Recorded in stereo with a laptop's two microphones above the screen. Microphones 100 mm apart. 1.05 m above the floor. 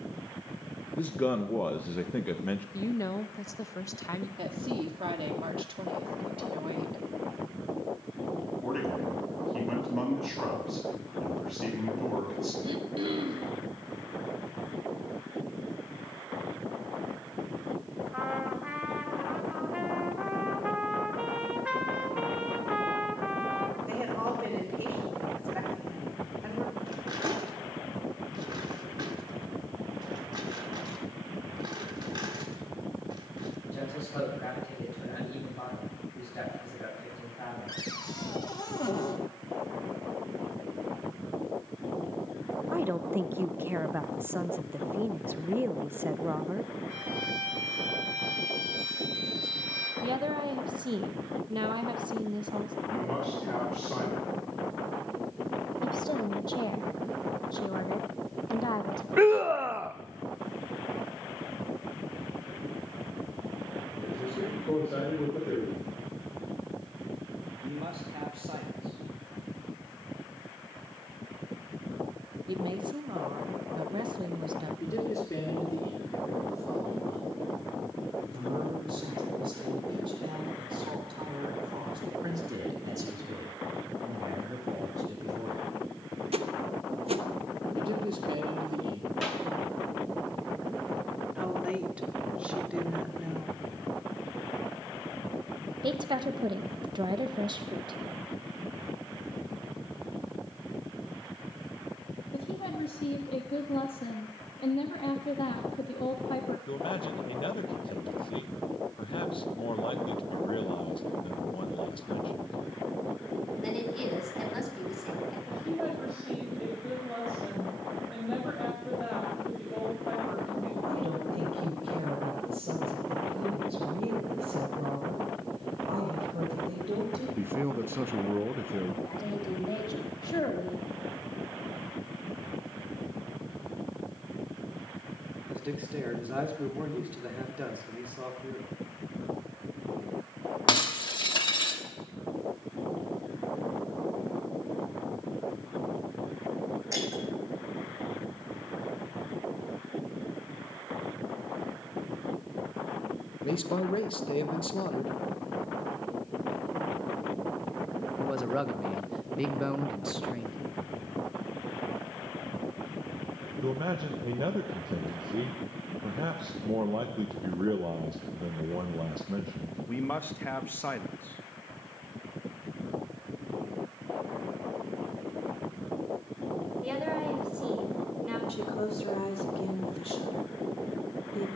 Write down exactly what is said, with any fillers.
This gun was, as I think I've mentioned. You know, that's the first time at sea, Friday, March twentieth, nineteen oh eight. Accordingly, he went among the shrubs, and perceiving a door concealed. They had all been impatiently expecting him, and were The gentle slope gravitated to an uneven bottom, whose depth was about fifteen fathoms. I don't think you care about the Sons of the Phoenix, really, said Robert. The other I have seen. Now I have seen this also. You must have sight of it. Keep still in your chair, she ordered, and I will take it. Coinciding with the theory. We must have silence. It may seem odd, but wrestling was done. He dipped his fan into the ink and wrote the following line. The murderers who twisted each pen and salt tire across, the prince did as he was bid, and there the fall stood before him. He dipped his pen into the ink. How late, she did not know. Baked batter pudding with dried or fresh fruit tea. But he had received a good lesson, and never after that could the old piper... To imagine another contingency, perhaps more likely to be realized than the one last mentioned. Then it is and must be the same piper. But he had received a good lesson, and never after that could the old piper communicate. I don't think you care about the Sons of the Phoenix, really, said Robert. I have heard that they doted. We feel that such a world, if there... That ain't in nature, surely. As Dick stared, his eyes grew more used to the half-dusk, and he saw clearly. Race by race, they have been slaughtered. He was a rugged man, big-boned and straight. To imagine another contingency, perhaps more likely to be realized than the one last mentioned. We must have silence. The other I have seen. Now she closed her eyes again with a shudder. It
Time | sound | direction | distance
1.0 | a man speaking | 15° left (ahead or behind) | 0.6 m
2.7 | a woman speaking | 35° left (ahead or behind) | 0.6 m
4.4 | a woman speaking | 60° right (ahead or behind) | 2 m
8.6 | a man speaking | centre (ahead or behind) | 7.5 m
12.6 | throat clearing | 55° right (ahead or behind) | 1.5 m
18.1 | a trumpet | 15° right (ahead or behind) | 2.0 m
23.9 | a woman speaking | 25° right (ahead or behind) | 3.5 m
26.9 | cutlery clinking | 50° right (ahead or behind) | 1.6 m
33.6 | a man speaking | 25° left (ahead or behind) | 9 m
37.7 | a cupboard door | 40° left (ahead or behind) | 1.5 m
42.7 | a woman speaking | 20° right (ahead or behind) | 0.5 m
46.9 | a violin | 30° left (ahead or behind) | 10 m
50.0 | a woman speaking | 50° right (ahead or behind) | 1.2 m
52.9 | a man speaking | 5° left (ahead or behind) | 3 m
55.8 | a woman speaking | 45° left (ahead or behind) | 0.9 m
59.2 | a scream | 20° right (ahead or behind) | 0.6 m
63.9 | a man speaking | 15° left (ahead or behind) | 4.5 m
67.6 | a man speaking | 65° right (ahead or behind) | 1.6 m
72.5 | a woman speaking | 50° right (ahead or behind) | 1.1 m
74.8 | a man speaking | 35° left (ahead or behind) | 2 m
78.3 | a man speaking | 55° right (ahead or behind) | 4 m
82.1 | a man speaking | 40° right (ahead or behind) | 3 m
86.3 | a whoosh | 75° right (ahead or behind) | 1.0 m
87.8 | a man speaking | 55° right (ahead or behind) | 1.9 m
89.2 | a clap | 5° left (ahead or behind) | 8.5 m
91.3 | a woman speaking | 10° right (ahead or behind) | 2.0 m
95.8 | a woman speaking | 50° right (ahead or behind) | 0.8 m
102.3 | a woman speaking | 65° left (ahead or behind) | 1.2 m
106.7 | a man speaking | 60° left (ahead or behind) | 1.0 m
113.6 | a woman speaking | centre (ahead or behind) | 8 m
115.5 | a woman speaking | 5° right (ahead or behind) | 4 m
120.9 | a woman speaking | 85° right | 4.5 m
127.4 | a man speaking | 25° right (ahead or behind) | 0.6 m
129.1 | a woman speaking | 40° left (ahead or behind) | 1.9 m
135.5 | a man speaking | 15° right (ahead or behind) | 3.5 m
140.7 | breaking glass | 50° left (ahead or behind) | 1.1 m
146.9 | breaking glass | 35° right (ahead or behind) | 2 m
153.4 | a man speaking | 65° left (ahead or behind) | 1.1 m
158.2 | a man speaking | 5° right (ahead or behind) | 0.8 m
163.6 | a man speaking | 50° right (ahead or behind) | 1.0 m
169.9 | a man speaking | 20° left (ahead or behind) | 0.8 m
176.8 | a woman speaking | 10° right (ahead or behind) | 4.5 m
178.5 | a woman speaking | 75° left (ahead or behind) | 2.5 m